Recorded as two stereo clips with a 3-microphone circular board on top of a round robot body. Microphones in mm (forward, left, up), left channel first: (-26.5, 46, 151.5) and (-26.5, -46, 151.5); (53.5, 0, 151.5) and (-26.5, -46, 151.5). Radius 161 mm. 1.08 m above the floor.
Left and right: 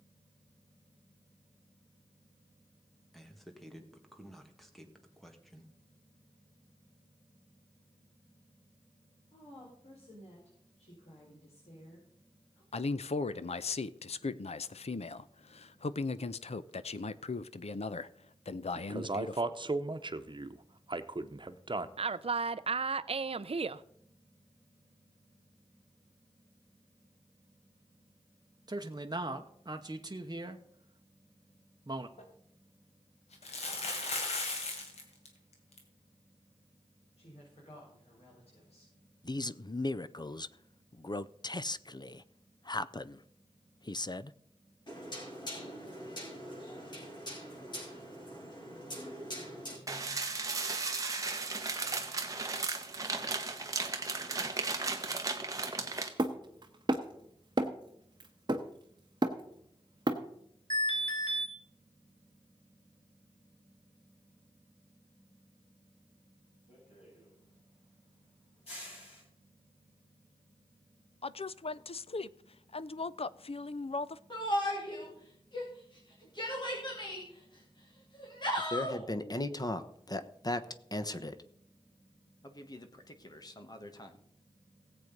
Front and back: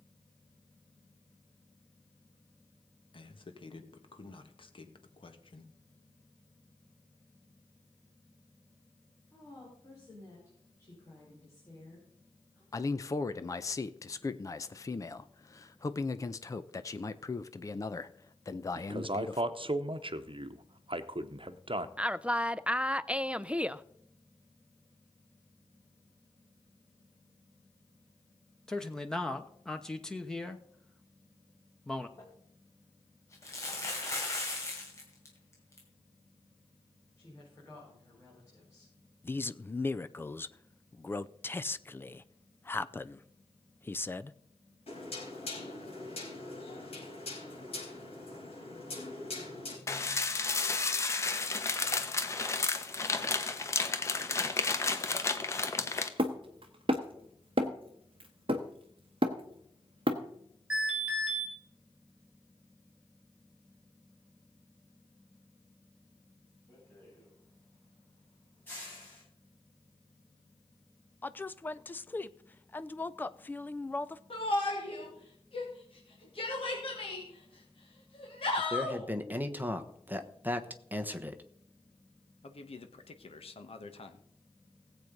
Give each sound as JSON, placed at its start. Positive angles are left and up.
{"t": 3.1, "sound": "a man speaking", "azimuth_deg": 5, "distance_m": 1.8}
{"t": 9.3, "sound": "a woman speaking", "azimuth_deg": 95, "distance_m": 4.0}
{"t": 12.7, "sound": "a man speaking", "azimuth_deg": 90, "distance_m": 0.6}
{"t": 18.8, "sound": "a man speaking", "azimuth_deg": -125, "distance_m": 0.9}
{"t": 22.0, "sound": "a woman speaking", "azimuth_deg": -70, "distance_m": 0.5}
{"t": 28.7, "sound": "a man speaking", "azimuth_deg": -55, "distance_m": 1.1}
{"t": 32.2, "sound": "crumpling", "azimuth_deg": 95, "distance_m": 1.9}
{"t": 37.2, "sound": "a woman speaking", "azimuth_deg": 90, "distance_m": 5.0}
{"t": 39.2, "sound": "a man speaking", "azimuth_deg": 85, "distance_m": 0.7}
{"t": 44.9, "sound": "knocking", "azimuth_deg": 45, "distance_m": 6.0}
{"t": 49.9, "sound": "dishes clattering", "azimuth_deg": -30, "distance_m": 0.9}
{"t": 56.2, "sound": "hammering", "azimuth_deg": -130, "distance_m": 0.6}
{"t": 60.7, "sound": "an alarm", "azimuth_deg": 130, "distance_m": 7.0}
{"t": 66.7, "sound": "a rattle", "azimuth_deg": 100, "distance_m": 8.5}
{"t": 71.2, "sound": "a woman speaking", "azimuth_deg": 100, "distance_m": 0.6}
{"t": 74.3, "sound": "a shout", "azimuth_deg": 50, "distance_m": 3.0}
{"t": 78.6, "sound": "a man speaking", "azimuth_deg": 140, "distance_m": 1.1}
{"t": 82.4, "sound": "a man speaking", "azimuth_deg": 40, "distance_m": 1.4}